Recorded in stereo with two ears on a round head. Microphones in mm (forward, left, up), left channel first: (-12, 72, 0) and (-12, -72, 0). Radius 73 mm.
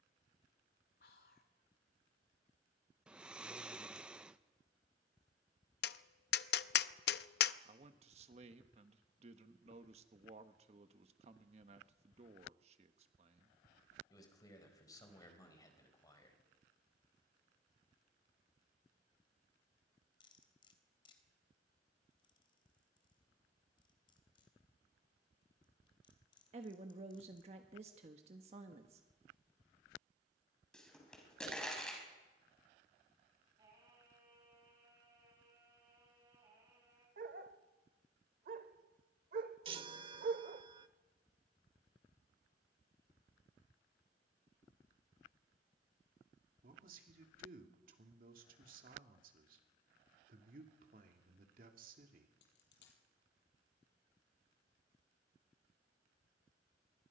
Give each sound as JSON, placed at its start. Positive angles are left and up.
{"t": 1.0, "sound": "whispering", "side_deg": 60, "distance_m": 2.5}
{"t": 3.1, "sound": "snoring", "side_deg": -5, "distance_m": 0.6}
{"t": 5.8, "sound": "tapping", "side_deg": 75, "distance_m": 0.6}
{"t": 7.7, "sound": "a man speaking", "side_deg": -40, "distance_m": 1.2}
{"t": 14.1, "sound": "a man speaking", "side_deg": 25, "distance_m": 4.5}
{"t": 20.2, "sound": "cutlery clinking", "side_deg": 30, "distance_m": 3.0}
{"t": 26.5, "sound": "a woman speaking", "side_deg": -40, "distance_m": 1.3}
{"t": 30.7, "sound": "a pop", "side_deg": 5, "distance_m": 5.5}
{"t": 33.6, "sound": "singing", "side_deg": -25, "distance_m": 8.5}
{"t": 37.2, "sound": "a dog barking", "side_deg": -55, "distance_m": 1.0}
{"t": 39.6, "sound": "a chime", "side_deg": -35, "distance_m": 0.8}
{"t": 46.6, "sound": "a man speaking", "side_deg": -55, "distance_m": 2.5}
{"t": 52.4, "sound": "a dropped coin", "side_deg": 80, "distance_m": 3.5}